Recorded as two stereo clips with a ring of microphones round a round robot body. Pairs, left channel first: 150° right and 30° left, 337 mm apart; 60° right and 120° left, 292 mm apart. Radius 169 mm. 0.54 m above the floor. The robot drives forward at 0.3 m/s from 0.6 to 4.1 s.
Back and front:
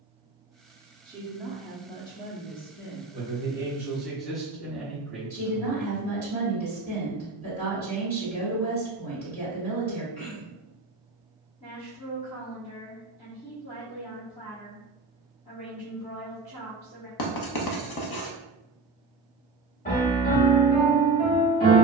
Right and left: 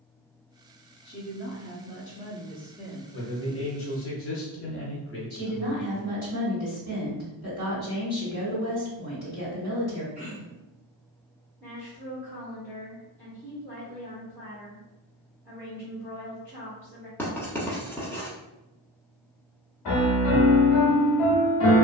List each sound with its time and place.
1.1 s a woman speaking: 40° right, 0.7 m; by 3.0 s 135° right, 0.7 m
3.1 s a man speaking: 40° right, 1.1 m; by 5.9 s 60° right, 0.9 m
5.3 s a woman speaking: 110° right, 1.7 m
10.2 s throat clearing: 175° left, 1.1 m
11.6 s a woman speaking: 125° right, 1.1 m
17.2 s writing: 145° right, 0.6 m
19.9 s a piano: 80° right, 0.7 m